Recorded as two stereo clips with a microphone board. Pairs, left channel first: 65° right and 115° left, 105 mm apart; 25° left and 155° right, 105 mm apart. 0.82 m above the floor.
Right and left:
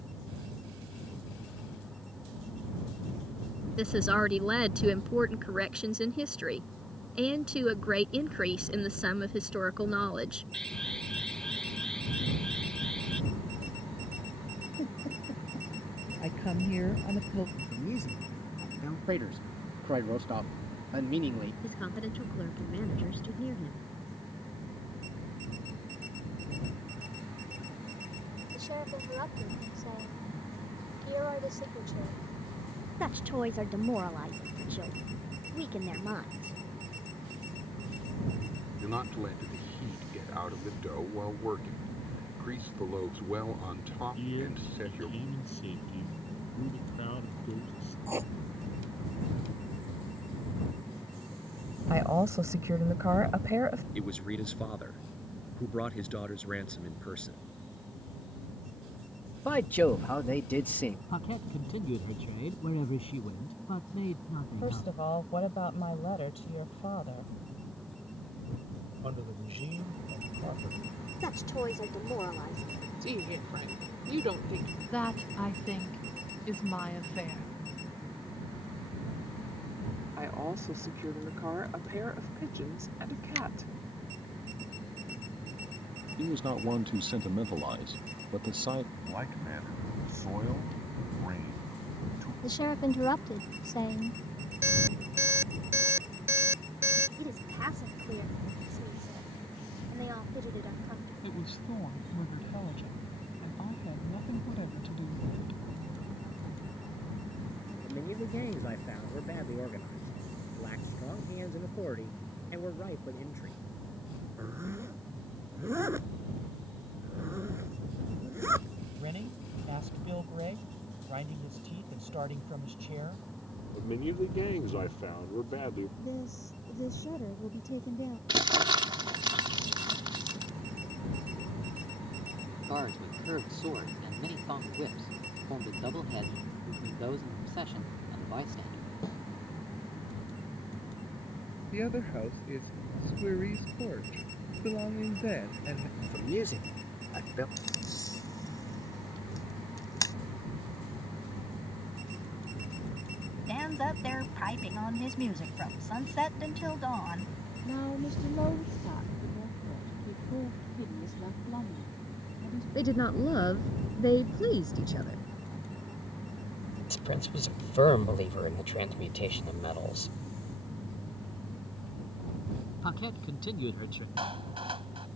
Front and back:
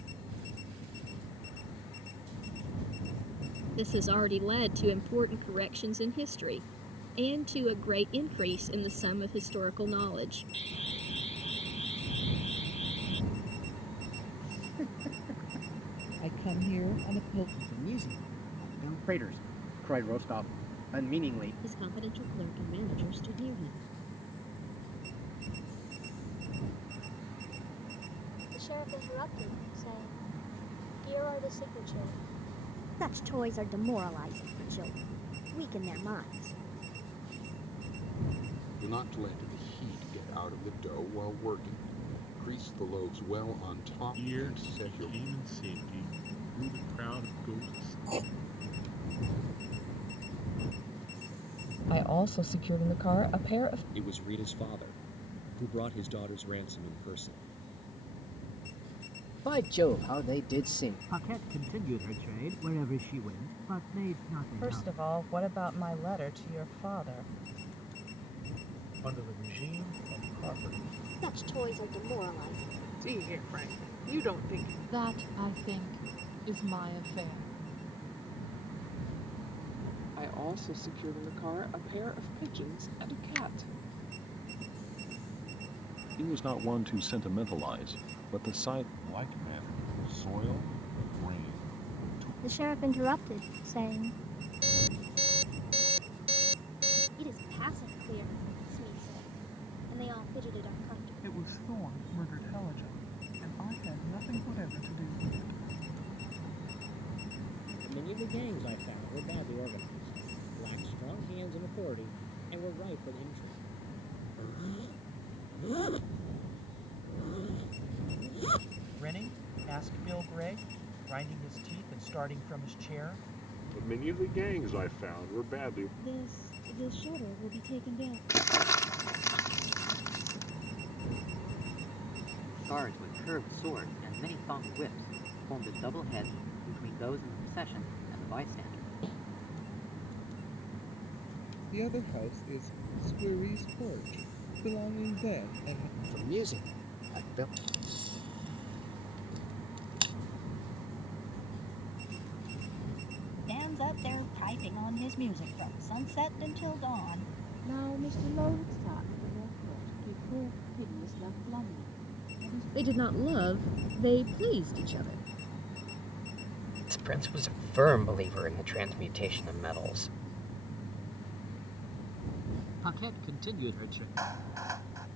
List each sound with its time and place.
3.8 s a woman speaking: 165° right
10.5 s an alarm: 15° left
14.8 s a giggle: 80° right
16.2 s a woman speaking: 10° left
17.6 s a man speaking: straight ahead
19.1 s a man speaking: 135° left
21.6 s a woman speaking: 140° right
28.5 s a woman speaking: 65° left
33.0 s a woman speaking: 170° left
38.8 s a man speaking: 40° left
44.2 s a man speaking: 60° right
48.1 s writing: straight behind
51.9 s a woman speaking: 50° left
54.0 s a man speaking: 15° left
59.5 s a man speaking: straight ahead
61.1 s a man speaking: 90° right
64.6 s a woman speaking: 70° right
69.0 s a man speaking: 125° left
71.2 s a woman speaking: 10° right
73.0 s a woman speaking: 135° left
74.9 s a woman speaking: 140° right
80.2 s a woman speaking: 175° left
83.3 s a finger snap: 100° left
86.2 s a man speaking: 125° left
89.0 s a man speaking: 175° left
92.4 s a woman speaking: 95° right
94.6 s an alarm clock: straight behind
97.2 s a woman speaking: 165° left
101.2 s a woman speaking: 45° right
107.8 s a man speaking: 5° right
114.4 s a zipper: 50° left
119.0 s a man speaking: 120° left
123.7 s a man speaking: 60° right
126.0 s a woman speaking: 10° right
128.3 s crumpling: 80° left
132.7 s a man speaking: 90° left
139.0 s a snare drum: 15° right
141.7 s a woman speaking: 10° left
146.0 s a man speaking: 135° right
147.6 s tape being pulled: 125° right
153.5 s a woman speaking: 15° left
157.7 s a woman speaking: 110° right
162.8 s a woman speaking: 120° right
166.9 s a man speaking: 80° right
172.8 s a man speaking: 110° right
174.2 s a clap: 140° left